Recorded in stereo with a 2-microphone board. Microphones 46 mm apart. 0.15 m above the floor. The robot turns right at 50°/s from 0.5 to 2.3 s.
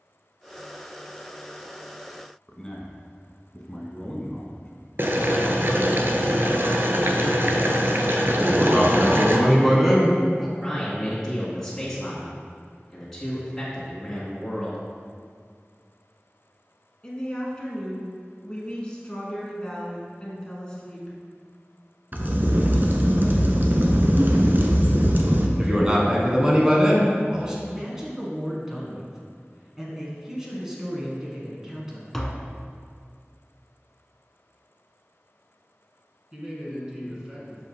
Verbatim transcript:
But now, with my growing knowledge, Ryan made a deal with the space lobby, and the two effectively ran the world. In the afternoon, we reached Strawberry Valley and fell asleep. If you are not back in the money by then, I'll... Imagine the war done with, and a future historian giving an account of it. He made it indeed effective.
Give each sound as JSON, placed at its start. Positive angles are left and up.
{"t": 2.5, "sound": "a man speaking", "side_deg": 20, "distance_m": 1.1}
{"t": 5.0, "sound": "boiling", "side_deg": -55, "distance_m": 0.6}
{"t": 8.4, "sound": "a man speaking", "side_deg": -5, "distance_m": 1.4}
{"t": 10.6, "sound": "a man speaking", "side_deg": 5, "distance_m": 2.0}
{"t": 17.0, "sound": "a woman speaking", "side_deg": 15, "distance_m": 1.2}
{"t": 22.1, "sound": "a crack", "side_deg": -50, "distance_m": 0.7}
{"t": 25.6, "sound": "a man speaking", "side_deg": -20, "distance_m": 1.1}
{"t": 27.6, "sound": "a man speaking", "side_deg": -10, "distance_m": 1.3}
{"t": 32.1, "sound": "tapping", "side_deg": 5, "distance_m": 0.6}
{"t": 36.3, "sound": "a man speaking", "side_deg": -15, "distance_m": 1.6}